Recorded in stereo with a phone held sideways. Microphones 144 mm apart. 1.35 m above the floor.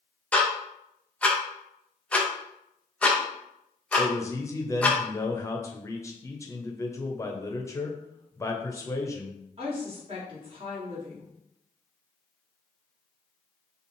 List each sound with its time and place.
0.3 s ticking: 10° left (ahead or behind), 0.7 m
4.0 s a man speaking: 20° left (ahead or behind), 0.8 m
9.6 s a woman speaking: 40° right (ahead or behind), 2 m